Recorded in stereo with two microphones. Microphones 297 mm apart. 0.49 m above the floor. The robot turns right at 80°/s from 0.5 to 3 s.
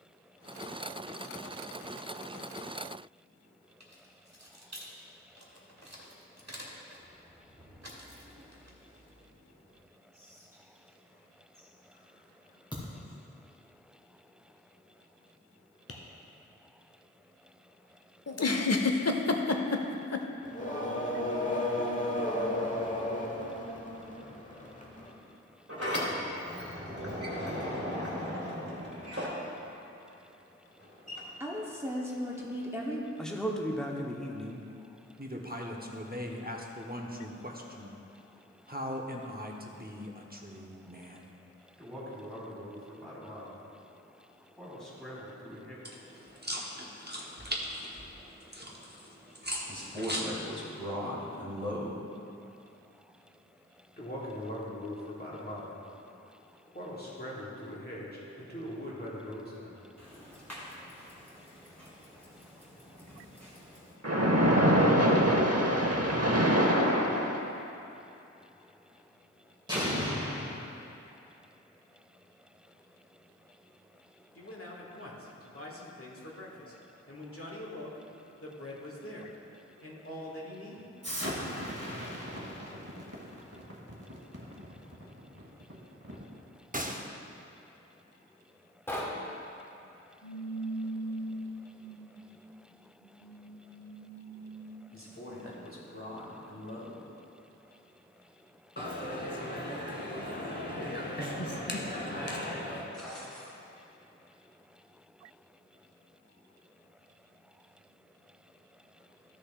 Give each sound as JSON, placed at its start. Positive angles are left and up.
{"t": 3.8, "sound": "keys jangling", "side_deg": -60, "distance_m": 1.4}
{"t": 10.1, "sound": "whispering", "side_deg": -5, "distance_m": 3.0}
{"t": 12.7, "sound": "a thud", "side_deg": 15, "distance_m": 2.5}
{"t": 15.9, "sound": "tapping", "side_deg": 50, "distance_m": 1.3}
{"t": 18.3, "sound": "a giggle", "side_deg": 55, "distance_m": 0.6}
{"t": 20.4, "sound": "singing", "side_deg": 25, "distance_m": 1.1}
{"t": 25.7, "sound": "a sliding door", "side_deg": -50, "distance_m": 1.9}
{"t": 31.4, "sound": "a woman speaking", "side_deg": -10, "distance_m": 1.1}
{"t": 33.2, "sound": "a man speaking", "side_deg": 0, "distance_m": 0.8}
{"t": 35.2, "sound": "a man speaking", "side_deg": -30, "distance_m": 0.8}
{"t": 41.8, "sound": "a man speaking", "side_deg": 0, "distance_m": 2.5}
{"t": 45.9, "sound": "chewing", "side_deg": -35, "distance_m": 1.0}
{"t": 49.7, "sound": "a man speaking", "side_deg": 15, "distance_m": 2.0}
{"t": 54.0, "sound": "a man speaking", "side_deg": 30, "distance_m": 1.3}
{"t": 60.0, "sound": "ticking", "side_deg": 5, "distance_m": 3.0}
{"t": 64.0, "sound": "a splash", "side_deg": -55, "distance_m": 0.8}
{"t": 69.7, "sound": "an explosion", "side_deg": -15, "distance_m": 2.5}
{"t": 74.3, "sound": "a man speaking", "side_deg": 50, "distance_m": 1.4}
{"t": 81.0, "sound": "an explosion", "side_deg": -55, "distance_m": 1.4}
{"t": 86.7, "sound": "a gunshot", "side_deg": -30, "distance_m": 0.6}
{"t": 88.9, "sound": "knocking", "side_deg": 10, "distance_m": 1.2}
{"t": 90.2, "sound": "a pop", "side_deg": 60, "distance_m": 3.0}
{"t": 94.9, "sound": "a man speaking", "side_deg": 45, "distance_m": 2.0}
{"t": 98.8, "sound": "a dropped coin", "side_deg": 35, "distance_m": 1.1}
{"t": 102.9, "sound": "a drawer", "side_deg": 5, "distance_m": 3.0}